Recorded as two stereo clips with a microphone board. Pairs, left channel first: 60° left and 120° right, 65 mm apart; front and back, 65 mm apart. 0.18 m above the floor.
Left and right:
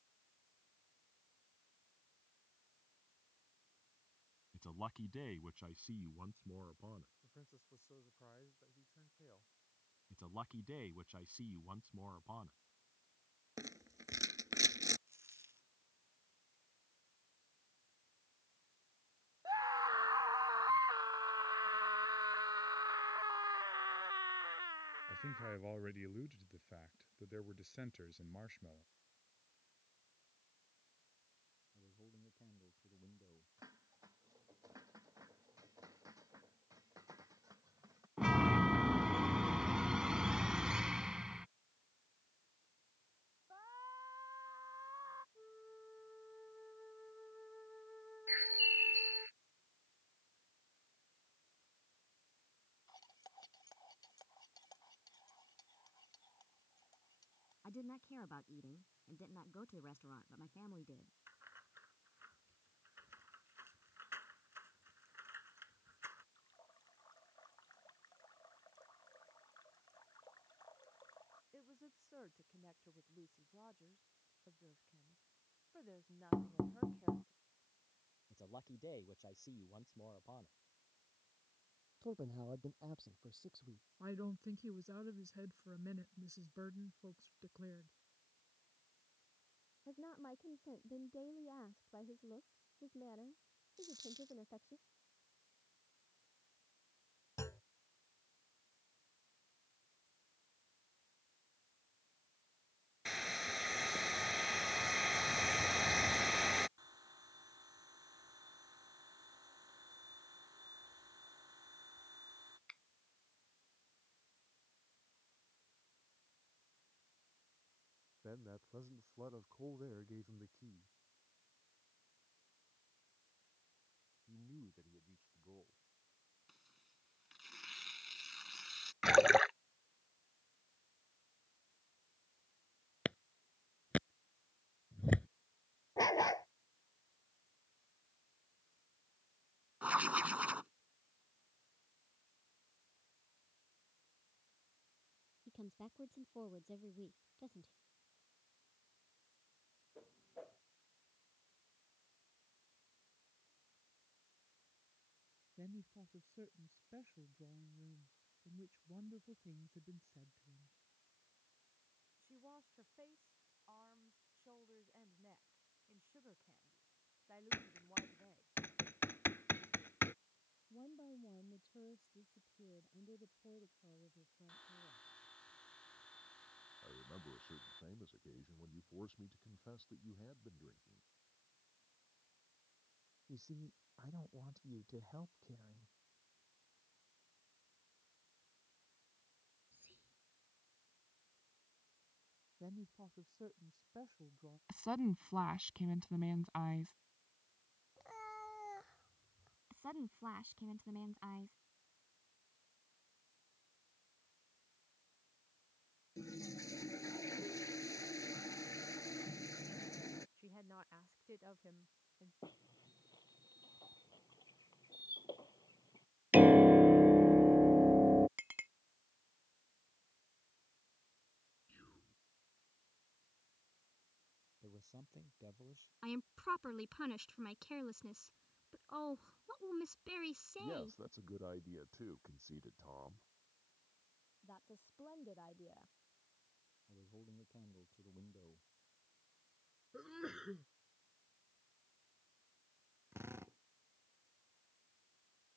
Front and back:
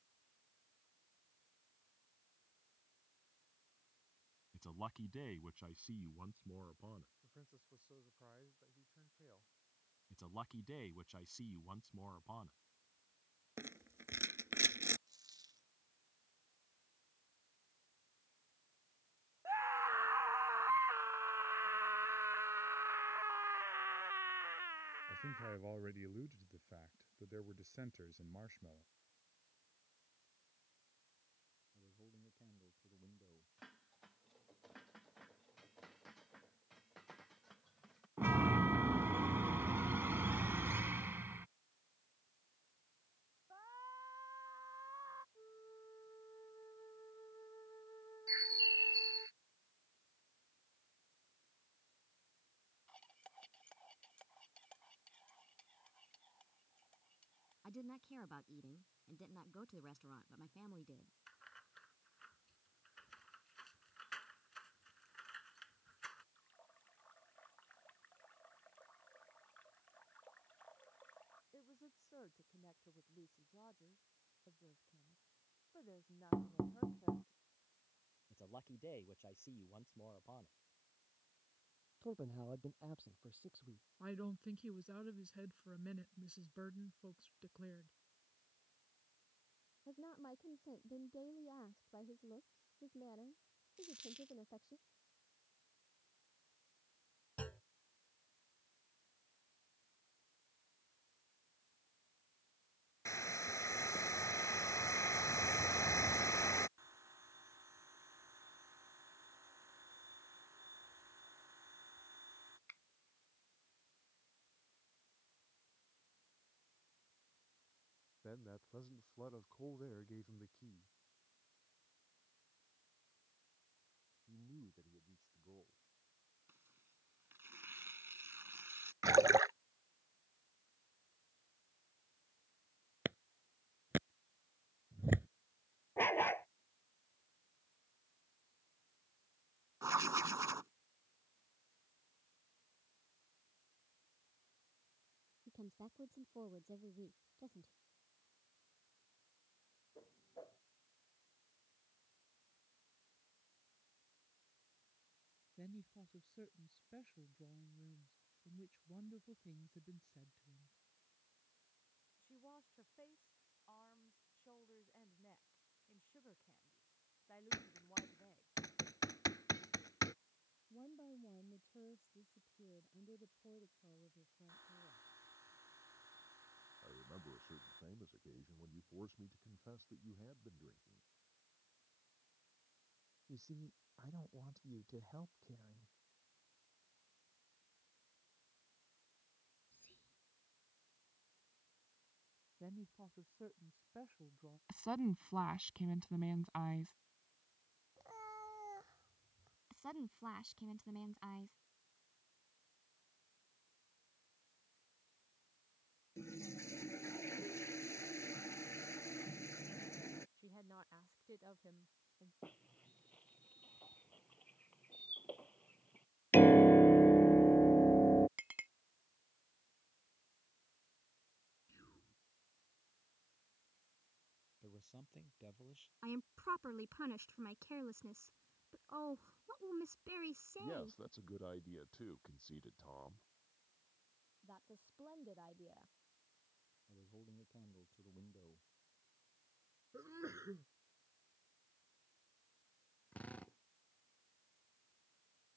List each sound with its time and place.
4.5 s a man speaking: 80° left; by 7.1 s 135° right
7.2 s a man speaking: 110° left
10.1 s a man speaking: 90° right
13.6 s a rattle: 140° right
15.1 s a dropped coin: 170° right
19.4 s a scream: 135° right
25.1 s a man speaking: 155° left
31.7 s a man speaking: 110° left
33.6 s dishes clattering: 90° right
38.2 s a chime: 170° left
43.5 s a shout: 150° right
45.4 s a flute: 25° right
48.3 s a bird: 165° right
52.9 s cutlery clinking: 70° left
57.6 s a woman speaking: 85° left
61.3 s keys jangling: 85° right
66.3 s a running tap: 65° left
71.5 s a woman speaking: 30° right
76.3 s knocking: straight ahead
78.3 s a man speaking: 45° left
82.0 s a man speaking: 115° right
84.0 s a woman speaking: 110° right
89.9 s a woman speaking: 15° left
93.8 s a dropped coin: 105° right
97.4 s a clunk: 60° left
103.0 s a hair dryer: 30° right
106.8 s a bell: 135° right
112.7 s a finger snap: 5° right
118.2 s a man speaking: 75° right
124.3 s a man speaking: 175° left
126.5 s tearing paper: 150° left
129.0 s a splash: 160° left
133.1 s a clap: 130° left
136.0 s a dog barking: 50° left
139.8 s writing: straight behind
145.5 s a woman speaking: 155° left
149.9 s a whoosh: 25° right
155.6 s a woman speaking: 80° right
162.2 s a woman speaking: 60° right
167.5 s typing on a keyboard: 10° left
170.7 s a woman speaking: 50° left
174.5 s a bell: 135° left
176.8 s a man speaking: 130° left
183.3 s a man speaking: 150° right
189.7 s whispering: 60° right
192.6 s a woman speaking: 120° right
194.7 s a woman speaking: 155° right
198.0 s a cat meowing: 155° left
199.7 s a woman speaking: 115° right
206.2 s a toilet flushing: 40° left
210.4 s a woman speaking: 165° right
212.4 s a squeak: 65° left
216.3 s a piano: 55° right
218.4 s a clink: 145° right
221.7 s whispering: 5° left
224.6 s a man speaking: 95° right
226.0 s a woman speaking: 160° left
230.6 s a man speaking: 75° right
234.4 s a woman speaking: 120° left
236.9 s a man speaking: 25° left
239.9 s a sneeze: 160° left
243.1 s a drill: 70° right